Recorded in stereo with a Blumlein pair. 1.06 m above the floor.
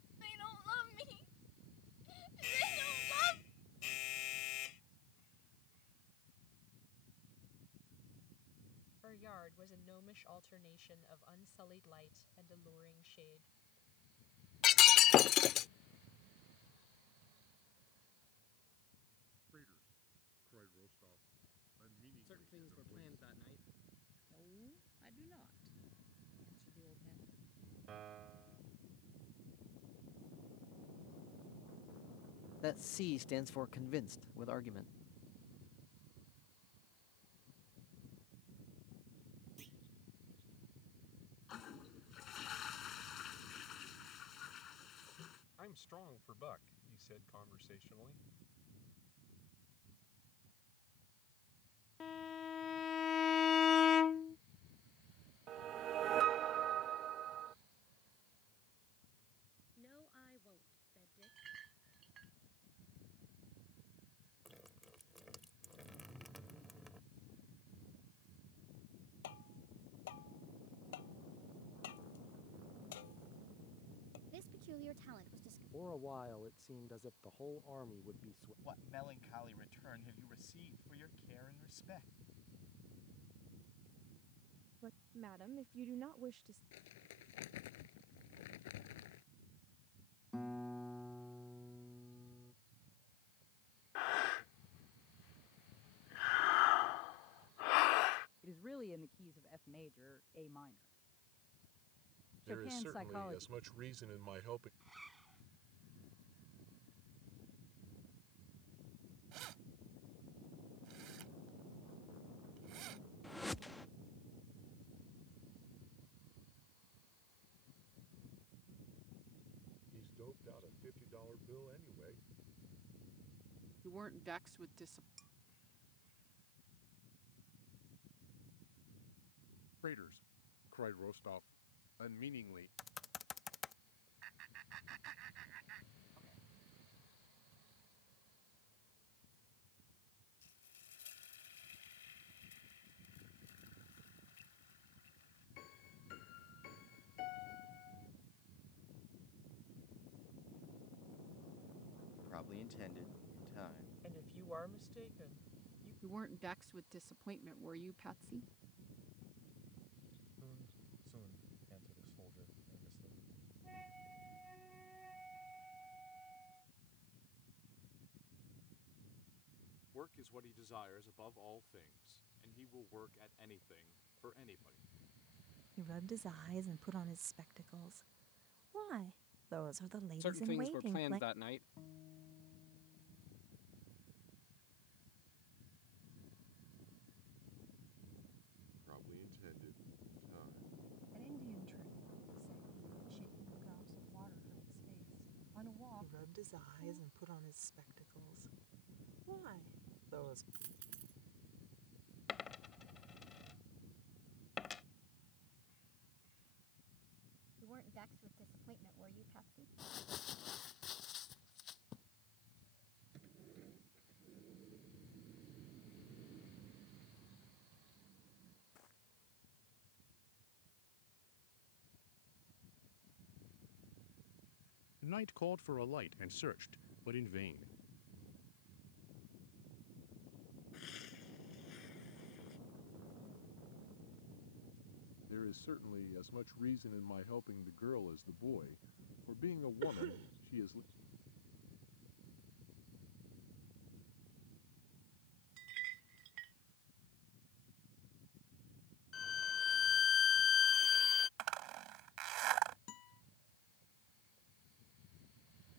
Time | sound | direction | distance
0.2 | crying | 40° left | ?
2.4 | an alarm | 40° left | ?
9.0 | a woman speaking | 35° left | ?
14.6 | breaking glass | 35° left | ?
19.5 | a man speaking | 15° right | ?
22.2 | a man speaking | 35° left | ?
24.3 | a woman speaking | straight ahead | ?
27.9 | a piano | 30° right | ?
32.6 | a man speaking | 40° left | ?
39.6 | a clunk | 20° right | ?
41.5 | a toilet flushing | 30° left | ?
45.6 | a man speaking | 30° left | ?
52.0 | a violin | 20° left | ?
55.5 | a whoosh | 30° right | ?
59.8 | a woman speaking | 10° left | ?
61.2 | a clink | 25° right | ?
64.5 | dripping | straight ahead | ?
69.2 | tapping | 60° left | ?
74.3 | a woman speaking | 45° right | ?
75.7 | a man speaking | 10° left | ?
78.6 | a man speaking | 40° left | ?
84.8 | a woman speaking | 30° right | ?
86.7 | crumpling | 55° left | ?
90.3 | a guitar | straight ahead | ?
94.0 | breathing | 45° left | ?
98.4 | a woman speaking | 5° left | ?
102.5 | a man speaking | 35° right | ?
104.8 | a zipper | 5° right | ?
109.3 | keys jangling | 40° right | ?
113.2 | a whoosh | 5° left | ?
119.9 | a man speaking | 20° right | ?
123.8 | a woman speaking | 15° right | ?
125.2 | dishes clattering | 10° right | ?
129.8 | a man speaking | 65° left | ?
132.8 | typing on a keyboard | 20° left | ?
134.2 | laughter | 35° right | ?
140.4 | frying | 65° left | ?
145.6 | a piano | 40° left | ?
152.2 | a man speaking | 30° left | ?
154.0 | a woman speaking | straight ahead | ?
156.0 | a woman speaking | 15° right | ?
160.4 | a man speaking | 25° right | ?
163.6 | a flute | 10° right | ?
169.9 | a man speaking | 30° left | ?
175.8 | a woman speaking | 25° right | ?
180.2 | a man speaking | 50° left | ?
181.8 | a guitar | 35° left | ?
188.7 | a man speaking | 60° right | ?
191.1 | a woman speaking | 20° right | ?
196.0 | a woman speaking | 50° right | ?
200.5 | a dropped coin | 50° right | ?
202.3 | a dropped coin | 20° left | ?
207.6 | a woman speaking | 35° right | ?
209.8 | crumpling | 30° left | ?
213.1 | a sliding door | 35° right | ?
218.8 | crushing | 35° left | ?
225.0 | a man speaking | 60° left | ?
230.7 | laughter | 30° left | ?
235.3 | a man speaking | 70° left | ?
239.8 | a cough | 55° right | ?
245.6 | a clink | 40° right | ?
249.1 | a violin | 20° left | ?
251.4 | a zipper | 35° right | ?
252.9 | a guitar | 35° left | ?